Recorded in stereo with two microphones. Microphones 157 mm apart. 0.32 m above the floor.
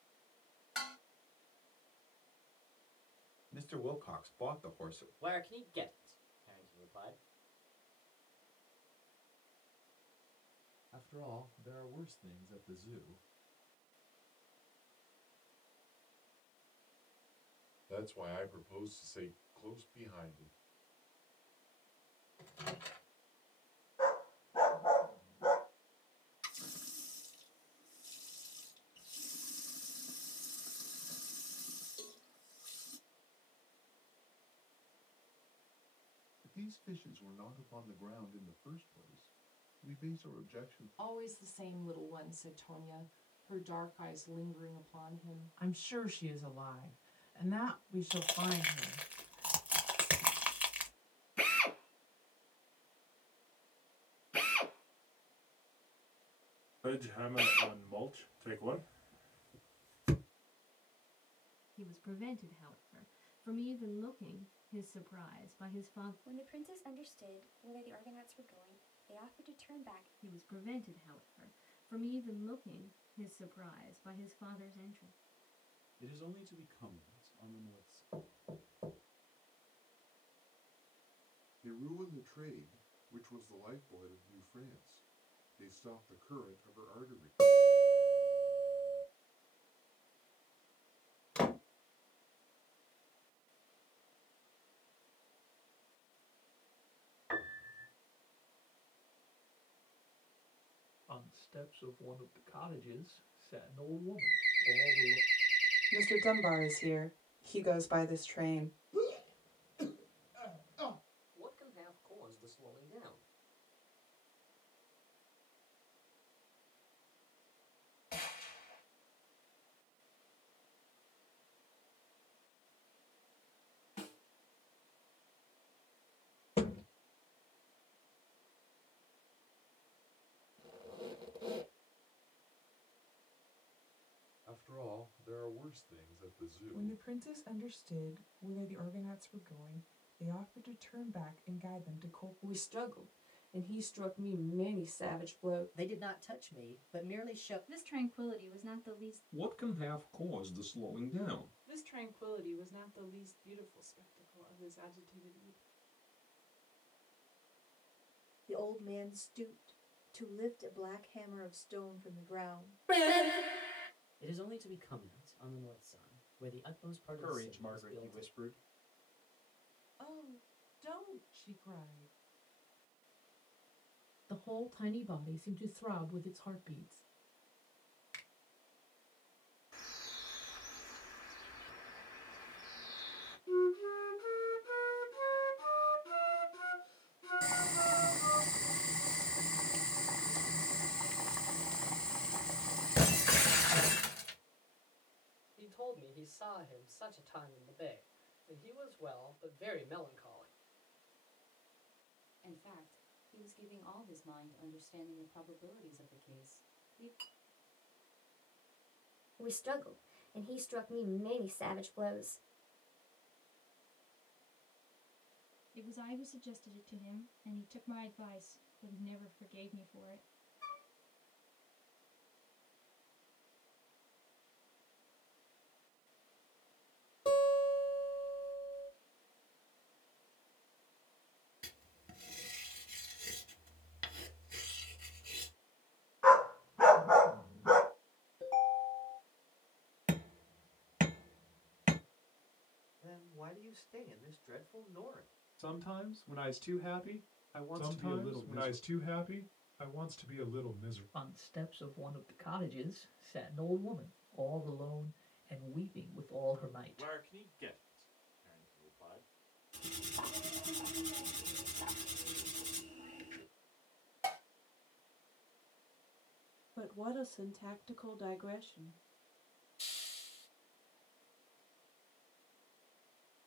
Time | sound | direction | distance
0.8 | dishes clattering | centre (ahead or behind) | 1.2 m
3.5 | a man speaking | 10° left (ahead or behind) | 1.1 m
5.2 | a man speaking | 30° right (ahead or behind) | 1.3 m
10.9 | a man speaking | 40° right (ahead or behind) | 1.3 m
17.9 | a man speaking | 5° left (ahead or behind) | 1.6 m
22.4 | a microwave | 15° left (ahead or behind) | 1.1 m
24.0 | a dog barking | 35° left (ahead or behind) | 0.7 m
26.4 | a running tap | 25° left (ahead or behind) | 0.9 m
32.0 | a cowbell | 30° left (ahead or behind) | 0.5 m
36.4 | a man speaking | 10° left (ahead or behind) | 1.2 m
41.0 | a woman speaking | 40° left (ahead or behind) | 1.5 m
45.6 | a woman speaking | 15° left (ahead or behind) | 0.9 m
48.1 | crushing | 10° right (ahead or behind) | 0.6 m
51.4 | a drill | 10° left (ahead or behind) | 1.8 m
56.8 | hammering | 20° right (ahead or behind) | 1.4 m
61.8 | a woman speaking | 10° left (ahead or behind) | 1.6 m
66.2 | a woman speaking | centre (ahead or behind) | 1.3 m
70.2 | a woman speaking | 10° left (ahead or behind) | 1.8 m
76.0 | a man speaking | 30° right (ahead or behind) | 1.2 m
78.1 | knocking | 30° right (ahead or behind) | 1.0 m
81.6 | a man speaking | 15° right (ahead or behind) | 1.6 m
87.4 | a guitar | 25° left (ahead or behind) | 0.8 m
91.3 | a door slam | 5° left (ahead or behind) | 0.7 m
97.3 | a piano | centre (ahead or behind) | 1.5 m
101.1 | a man speaking | 15° left (ahead or behind) | 1.0 m
104.2 | a bird | 5° right (ahead or behind) | 1.2 m
105.9 | a woman speaking | 25° left (ahead or behind) | 1.6 m
108.9 | a shout | 20° left (ahead or behind) | 1.0 m
111.3 | a man speaking | 25° right (ahead or behind) | 1.5 m
118.1 | a gunshot | 70° left (ahead or behind) | 0.6 m
124.0 | a snare drum | 50° left (ahead or behind) | 1.7 m
126.6 | a thud | 40° left (ahead or behind) | 0.8 m
130.6 | a squeak | 30° right (ahead or behind) | 0.7 m
134.5 | a man speaking | 5° right (ahead or behind) | 1.3 m
136.7 | a woman speaking | centre (ahead or behind) | 0.9 m
142.4 | a woman speaking | 20° right (ahead or behind) | 0.9 m
145.8 | a man speaking | 10° left (ahead or behind) | 1.7 m
147.7 | a woman speaking | 5° right (ahead or behind) | 1.3 m
149.3 | a man speaking | 5° left (ahead or behind) | 1.9 m
151.7 | a woman speaking | 30° right (ahead or behind) | 1.4 m
158.5 | a woman speaking | 20° left (ahead or behind) | 1.5 m
162.9 | singing | 10° left (ahead or behind) | 1.4 m
164.2 | a man speaking | 25° left (ahead or behind) | 1.4 m
167.2 | a man speaking | 25° left (ahead or behind) | 1.3 m
170.0 | a woman speaking | 5° left (ahead or behind) | 1.0 m
174.3 | a woman speaking | 25° left (ahead or behind) | 1.1 m
178.1 | a finger snap | 20° left (ahead or behind) | 0.7 m
179.7 | a bird | 20° left (ahead or behind) | 1.7 m
183.5 | a flute | 25° left (ahead or behind) | 0.6 m
187.4 | boiling | 5° left (ahead or behind) | 0.5 m
193.0 | breaking glass | 15° left (ahead or behind) | 1.2 m
195.6 | a man speaking | centre (ahead or behind) | 1.5 m
202.4 | a woman speaking | 45° left (ahead or behind) | 1.4 m
207.2 | a clink | 10° right (ahead or behind) | 1.0 m
209.4 | a woman speaking | 10° right (ahead or behind) | 1.1 m
215.7 | a woman speaking | 45° left (ahead or behind) | 1.8 m
220.6 | a flute | 20° left (ahead or behind) | 1.4 m
227.2 | a guitar | 30° left (ahead or behind) | 1.6 m
231.6 | writing | 65° right (ahead or behind) | 0.7 m
236.2 | a dog barking | 10° left (ahead or behind) | 1.2 m
238.4 | a ringtone | 30° left (ahead or behind) | 1.0 m
240.1 | hammering | 55° right (ahead or behind) | 0.6 m
243.0 | a man speaking | 15° left (ahead or behind) | 1.6 m
245.6 | a man speaking | 35° left (ahead or behind) | 1.2 m
247.8 | a man speaking | 35° left (ahead or behind) | 1.8 m
251.1 | a man speaking | 5° left (ahead or behind) | 1.0 m
257.0 | a man speaking | 25° left (ahead or behind) | 1.7 m
259.7 | cutlery clinking | 50° right (ahead or behind) | 0.7 m
264.2 | dishes clattering | 15° right (ahead or behind) | 0.7 m
266.8 | a woman speaking | 35° left (ahead or behind) | 1.1 m
269.8 | a hiss | 40° left (ahead or behind) | 0.8 m